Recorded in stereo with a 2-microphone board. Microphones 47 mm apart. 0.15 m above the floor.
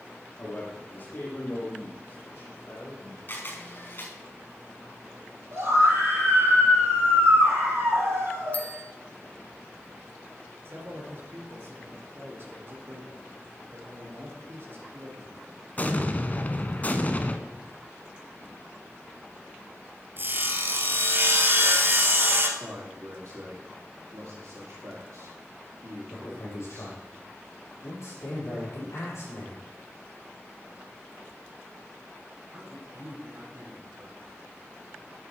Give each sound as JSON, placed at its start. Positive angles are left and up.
{"t": 0.4, "sound": "a man speaking", "side_deg": 50, "distance_m": 5.0}
{"t": 3.3, "sound": "a camera shutter", "side_deg": 45, "distance_m": 5.0}
{"t": 5.5, "sound": "a scream", "side_deg": -70, "distance_m": 4.5}
{"t": 8.5, "sound": "a bell", "side_deg": 30, "distance_m": 0.9}
{"t": 10.7, "sound": "a man speaking", "side_deg": -50, "distance_m": 3.0}
{"t": 15.8, "sound": "an explosion", "side_deg": 35, "distance_m": 0.9}
{"t": 20.2, "sound": "sawing", "side_deg": -45, "distance_m": 1.3}
{"t": 22.6, "sound": "a man speaking", "side_deg": -70, "distance_m": 5.0}
{"t": 26.1, "sound": "a man speaking", "side_deg": 75, "distance_m": 5.5}
{"t": 32.5, "sound": "a man speaking", "side_deg": -70, "distance_m": 4.0}